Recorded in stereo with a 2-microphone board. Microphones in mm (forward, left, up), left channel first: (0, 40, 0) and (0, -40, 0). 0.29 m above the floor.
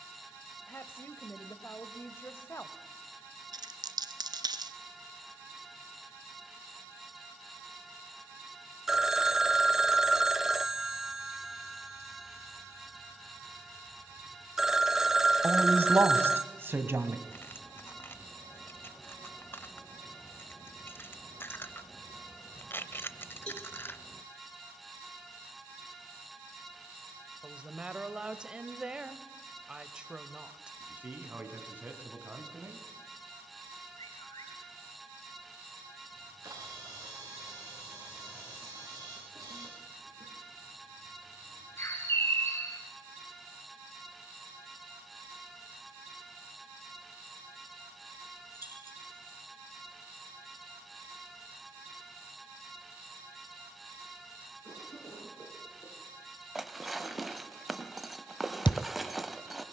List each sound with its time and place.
0.7 s a woman speaking: 30° left (ahead or behind), 1.2 m
3.5 s a dropped coin: 60° right (ahead or behind), 0.7 m
8.9 s a phone ringing: 5° right (ahead or behind), 0.6 m
15.4 s a man speaking: 30° right (ahead or behind), 1.8 m
17.3 s cutlery clinking: 30° left (ahead or behind), 0.7 m
23.5 s a cowbell: 15° left (ahead or behind), 5.5 m
27.4 s a woman speaking: 10° right (ahead or behind), 1.1 m
30.8 s a man speaking: 25° right (ahead or behind), 2.5 m
34.0 s a bird: 60° left (ahead or behind), 3 m
36.1 s a camera shutter: 40° right (ahead or behind), 5.5 m
41.8 s a bird: 30° left (ahead or behind), 2 m
48.5 s keys jangling: 55° left (ahead or behind), 6 m
54.6 s a cough: 45° left (ahead or behind), 4.5 m
56.5 s dishes clattering: centre (ahead or behind), 1.1 m
58.6 s a thud: 80° left, 0.5 m